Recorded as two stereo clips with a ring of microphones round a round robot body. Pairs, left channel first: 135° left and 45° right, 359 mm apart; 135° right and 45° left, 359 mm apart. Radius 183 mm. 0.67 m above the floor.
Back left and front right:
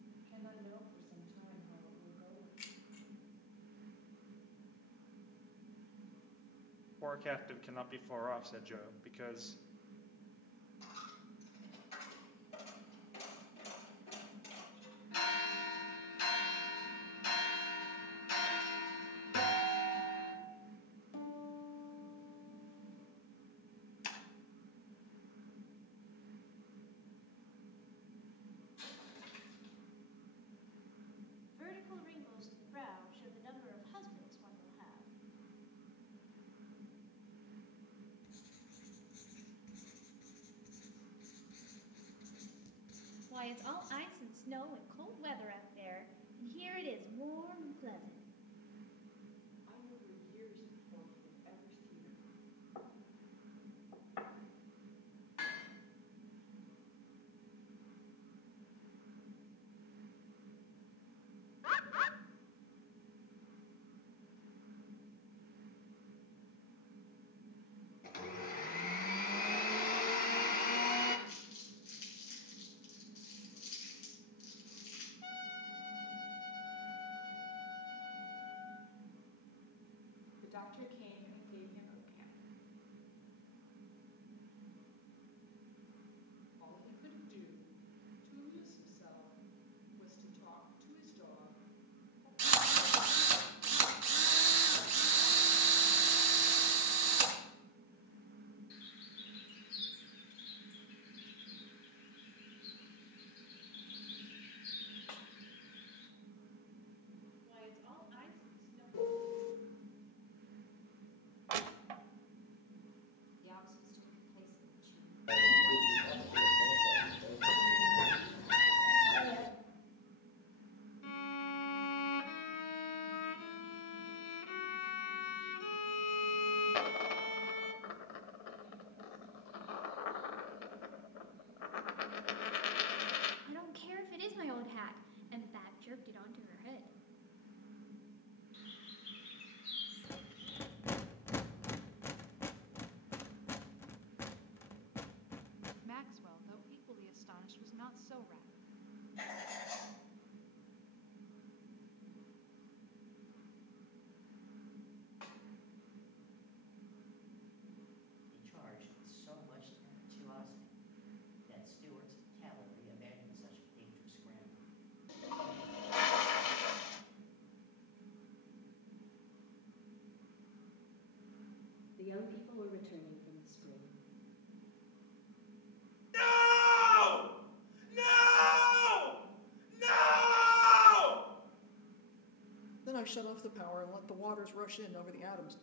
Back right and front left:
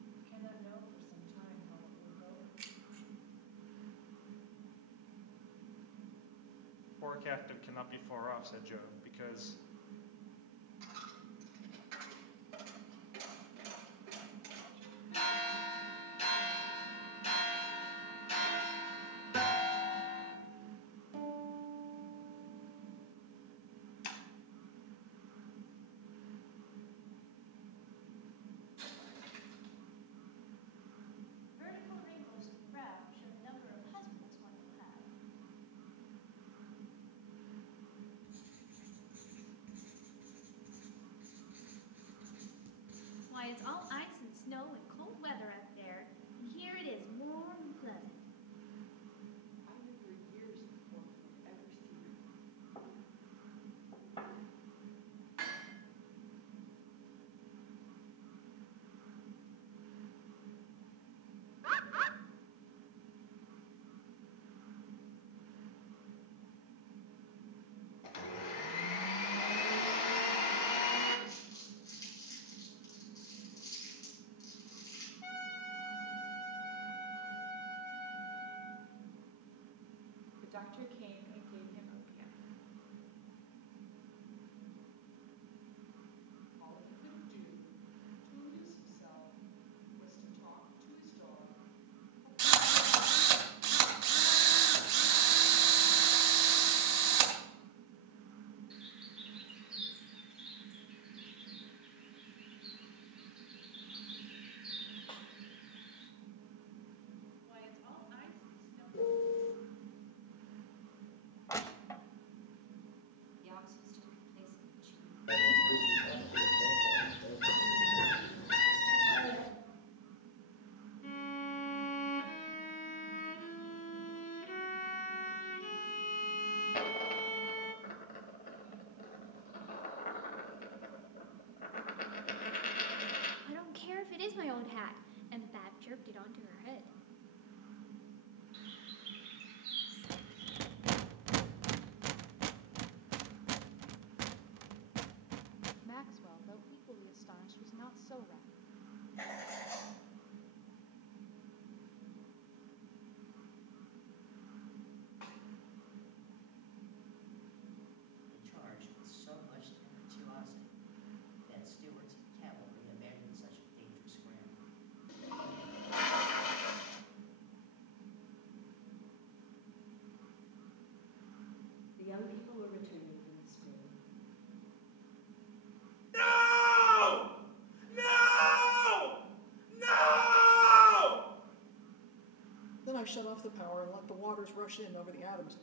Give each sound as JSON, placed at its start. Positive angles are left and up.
{"t": 0.2, "sound": "a woman speaking", "azimuth_deg": 25, "distance_m": 4.5}
{"t": 2.6, "sound": "keys jangling", "azimuth_deg": 100, "distance_m": 1.8}
{"t": 7.0, "sound": "a man speaking", "azimuth_deg": -135, "distance_m": 1.2}
{"t": 10.8, "sound": "a dropped coin", "azimuth_deg": 60, "distance_m": 7.0}
{"t": 15.1, "sound": "a bell", "azimuth_deg": 150, "distance_m": 7.0}
{"t": 19.3, "sound": "a guitar", "azimuth_deg": 100, "distance_m": 3.0}
{"t": 21.1, "sound": "a piano", "azimuth_deg": 95, "distance_m": 3.5}
{"t": 24.0, "sound": "breaking glass", "azimuth_deg": 180, "distance_m": 1.7}
{"t": 28.8, "sound": "an explosion", "azimuth_deg": 90, "distance_m": 5.5}
{"t": 31.5, "sound": "a woman speaking", "azimuth_deg": -135, "distance_m": 5.0}
{"t": 38.2, "sound": "writing", "azimuth_deg": 130, "distance_m": 2.5}
{"t": 43.3, "sound": "a woman speaking", "azimuth_deg": -105, "distance_m": 1.3}
{"t": 49.7, "sound": "a woman speaking", "azimuth_deg": 60, "distance_m": 3.5}
{"t": 52.8, "sound": "knocking", "azimuth_deg": 150, "distance_m": 2.5}
{"t": 55.4, "sound": "hammering", "azimuth_deg": 95, "distance_m": 5.0}
{"t": 61.6, "sound": "a bird", "azimuth_deg": 95, "distance_m": 0.5}
{"t": 68.0, "sound": "a blender", "azimuth_deg": -160, "distance_m": 2.5}
{"t": 71.3, "sound": "crumpling", "azimuth_deg": 145, "distance_m": 7.0}
{"t": 75.2, "sound": "a trumpet", "azimuth_deg": -150, "distance_m": 6.0}
{"t": 80.4, "sound": "a woman speaking", "azimuth_deg": 90, "distance_m": 3.0}
{"t": 86.6, "sound": "a woman speaking", "azimuth_deg": -170, "distance_m": 3.0}
{"t": 92.4, "sound": "a drill", "azimuth_deg": 10, "distance_m": 3.0}
{"t": 98.7, "sound": "a bird", "azimuth_deg": 135, "distance_m": 3.0}
{"t": 105.1, "sound": "a snare drum", "azimuth_deg": 150, "distance_m": 2.5}
{"t": 107.4, "sound": "a woman speaking", "azimuth_deg": 25, "distance_m": 7.0}
{"t": 108.9, "sound": "a piano", "azimuth_deg": 165, "distance_m": 1.9}
{"t": 111.5, "sound": "crushing", "azimuth_deg": -55, "distance_m": 1.0}
{"t": 113.4, "sound": "a woman speaking", "azimuth_deg": 55, "distance_m": 7.5}
{"t": 115.3, "sound": "a scream", "azimuth_deg": 170, "distance_m": 3.0}
{"t": 121.0, "sound": "a violin", "azimuth_deg": 155, "distance_m": 1.2}
{"t": 126.7, "sound": "a dropped coin", "azimuth_deg": 155, "distance_m": 1.1}
{"t": 133.4, "sound": "a woman speaking", "azimuth_deg": 0, "distance_m": 1.2}
{"t": 138.5, "sound": "a bird", "azimuth_deg": 65, "distance_m": 3.5}
{"t": 140.0, "sound": "a rattle", "azimuth_deg": 55, "distance_m": 0.5}
{"t": 145.8, "sound": "a woman speaking", "azimuth_deg": -60, "distance_m": 0.7}
{"t": 149.2, "sound": "writing", "azimuth_deg": 140, "distance_m": 4.5}
{"t": 155.2, "sound": "a snare drum", "azimuth_deg": 180, "distance_m": 4.0}
{"t": 158.3, "sound": "a man speaking", "azimuth_deg": 50, "distance_m": 6.5}
{"t": 165.1, "sound": "a toilet flushing", "azimuth_deg": 170, "distance_m": 0.9}
{"t": 172.0, "sound": "a woman speaking", "azimuth_deg": -165, "distance_m": 1.9}
{"t": 176.1, "sound": "a scream", "azimuth_deg": 140, "distance_m": 4.0}
{"t": 182.9, "sound": "a woman speaking", "azimuth_deg": 180, "distance_m": 1.1}